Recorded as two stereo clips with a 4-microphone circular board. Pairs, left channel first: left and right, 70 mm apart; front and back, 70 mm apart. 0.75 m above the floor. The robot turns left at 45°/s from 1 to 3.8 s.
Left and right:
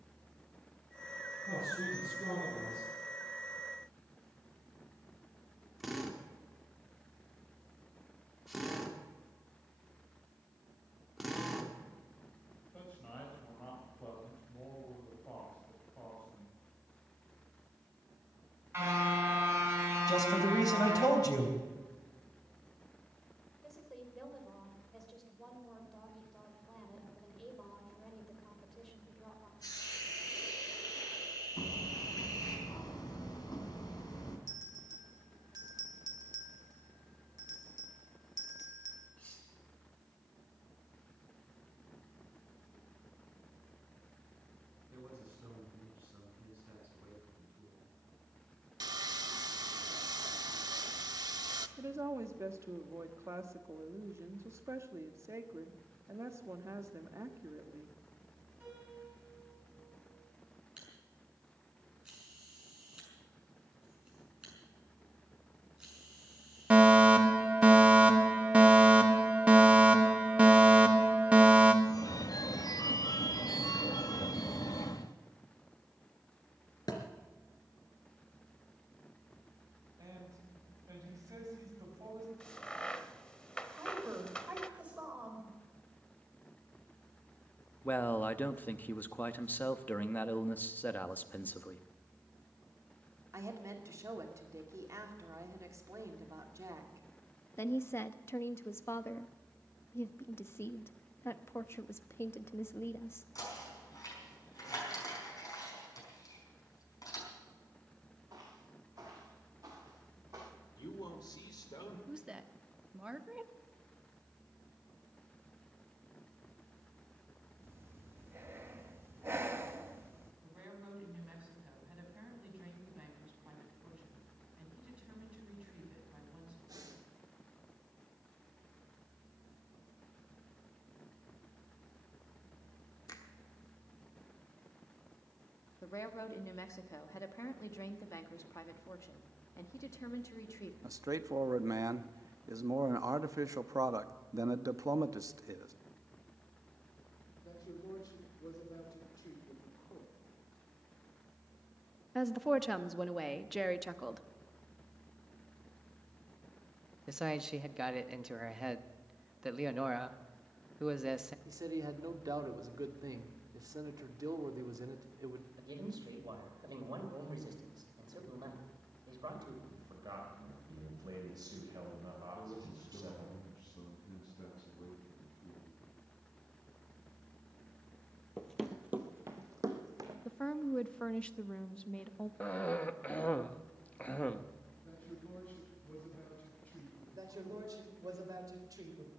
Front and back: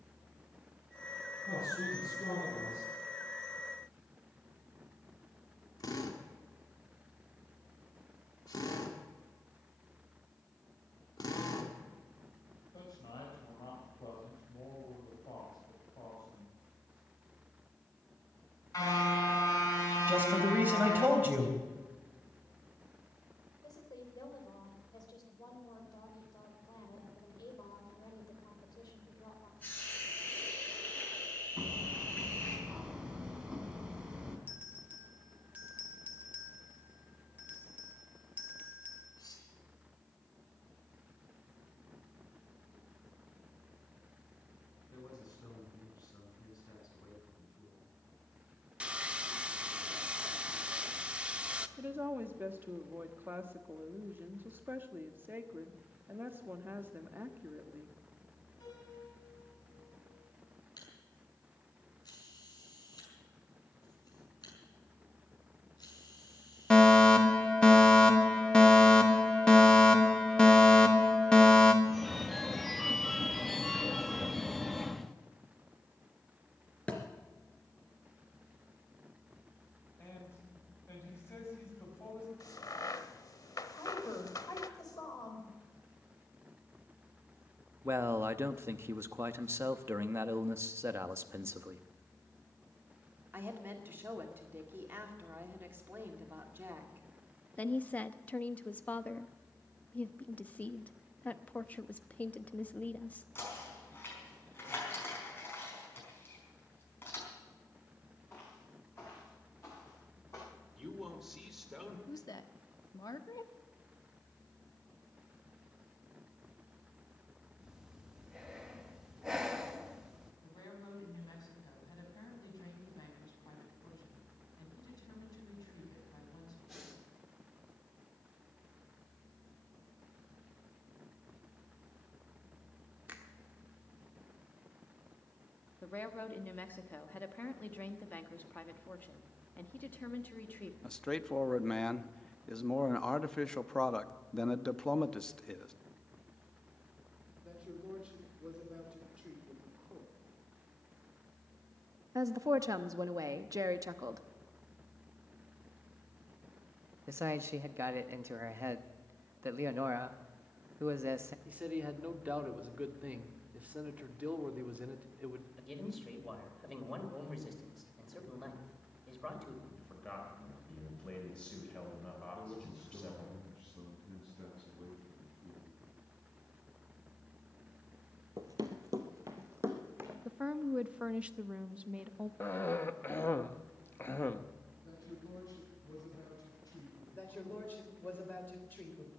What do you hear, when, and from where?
1.5 s a man speaking: 55° left, 9 m; by 2.9 s 10° right, 9 m
5.8 s a drill: 5° right, 2 m
12.7 s a man speaking: 15° left, 3.5 m
18.7 s a car horn: 35° right, 4.5 m
20.1 s a man speaking: 115° left, 3.5 m
23.6 s a woman speaking: 5° left, 3.5 m
29.6 s a hiss: 65° left, 5.5 m
31.6 s hammering: 105° left, 2.5 m
34.5 s a bell: 110° right, 1.8 m
39.2 s cutlery clinking: 20° left, 4.5 m
44.9 s a man speaking: 30° right, 8.5 m
48.8 s sawing: 110° right, 0.7 m
51.8 s a woman speaking: 125° right, 1.3 m
58.6 s a piano: 25° right, 7.5 m
60.8 s a camera shutter: 15° right, 5.5 m
66.7 s a fire alarm: 60° right, 1.4 m
71.8 s a phone ringing: 90° left, 0.7 m
76.9 s a thud: 70° left, 2.5 m
80.0 s a man speaking: 55° right, 5.5 m
82.4 s a crack: 15° left, 0.8 m
83.7 s a woman speaking: 20° right, 4 m
87.8 s a man speaking: 145° left, 0.8 m
93.3 s a woman speaking: 125° right, 2 m
97.6 s a woman speaking: 55° left, 0.7 m
103.3 s knocking: 55° left, 5 m
108.3 s footsteps: 55° right, 7.5 m; by 110.5 s 45° right, 10 m
110.8 s a man speaking: 95° left, 2.5 m
112.1 s a woman speaking: 15° right, 1.0 m
117.6 s breathing: 110° right, 1.2 m
120.4 s a woman speaking: 20° right, 5 m
126.7 s breathing: 95° right, 2.5 m
133.1 s a finger snap: 115° left, 1.5 m
135.8 s a woman speaking: 55° left, 1.2 m
140.8 s a man speaking: 80° right, 0.6 m
147.4 s a man speaking: 105° left, 2.5 m
152.2 s a woman speaking: straight behind, 0.7 m
157.1 s a man speaking: 165° right, 0.8 m
161.4 s a man speaking: 115° right, 1.3 m
165.6 s a man speaking: 90° right, 3.5 m
169.7 s a man speaking: 75° right, 4 m
172.3 s a man speaking: 95° left, 7 m
178.4 s running footsteps: 160° left, 1.3 m; by 180.2 s 120° right, 3 m
180.2 s a woman speaking: 140° left, 0.6 m
182.4 s a cough: 35° left, 0.8 m
184.8 s a man speaking: 20° left, 5 m
187.2 s a man speaking: 60° right, 4 m